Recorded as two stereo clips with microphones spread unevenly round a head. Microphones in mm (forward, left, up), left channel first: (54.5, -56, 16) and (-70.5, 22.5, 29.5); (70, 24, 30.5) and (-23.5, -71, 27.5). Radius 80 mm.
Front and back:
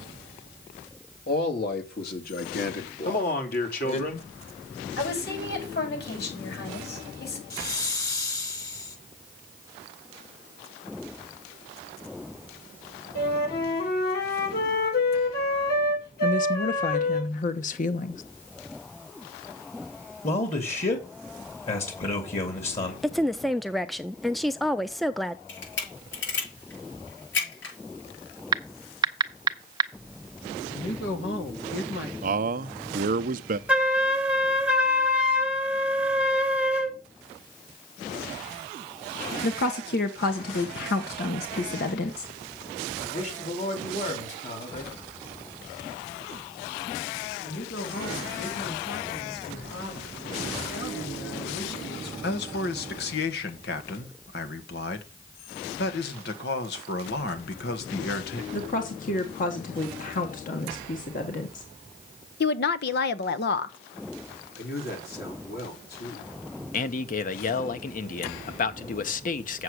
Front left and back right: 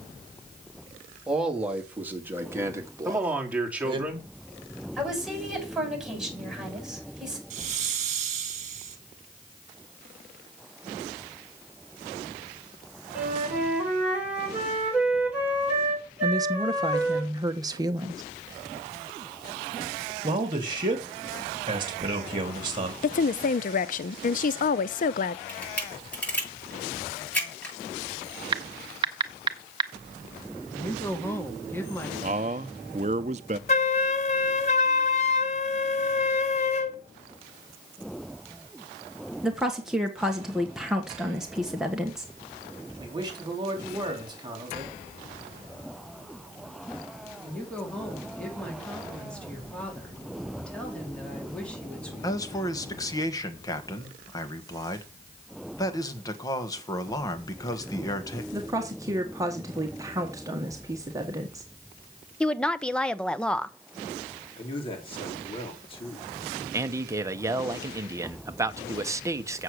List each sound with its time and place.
1.3 s a man speaking: 50° right, 2.5 m; by 4.0 s 80° right, 2 m
3.0 s a man speaking: 55° right, 3 m
5.0 s a woman speaking: 45° right, 7 m
7.5 s a hiss: 100° right, 1.7 m
13.2 s a flute: 50° right, 6.5 m
16.2 s a woman speaking: 70° right, 1.2 m
20.2 s a man speaking: 80° right, 2.5 m
23.0 s a woman speaking: 55° left, 0.5 m
25.5 s a camera shutter: 35° right, 7.5 m
28.5 s typing on a keyboard: straight behind, 0.7 m
30.7 s a woman speaking: 30° right, 3 m
32.2 s a man speaking: 175° left, 0.5 m
33.7 s a flute: 70° left, 0.8 m
39.4 s a woman speaking: 45° right, 1.5 m
43.0 s a man speaking: 75° right, 3.5 m
47.4 s a woman speaking: 35° right, 4 m
52.2 s a man speaking: 20° right, 1.7 m
58.5 s a woman speaking: 65° right, 1.5 m
62.4 s a woman speaking: 35° right, 1.0 m
64.6 s a man speaking: 5° right, 4 m
66.7 s a man speaking: 65° right, 1.1 m